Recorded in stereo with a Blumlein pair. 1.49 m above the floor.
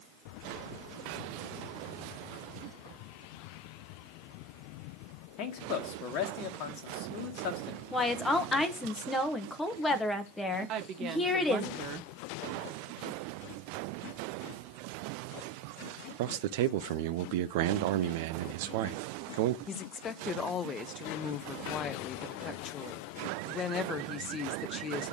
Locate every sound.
5.4 s a man speaking: 40° left, 1.2 m
7.9 s a woman speaking: 5° left, 1.0 m
10.7 s a woman speaking: 35° right, 0.9 m
16.2 s a man speaking: 50° right, 0.5 m
19.7 s a woman speaking: 20° left, 0.7 m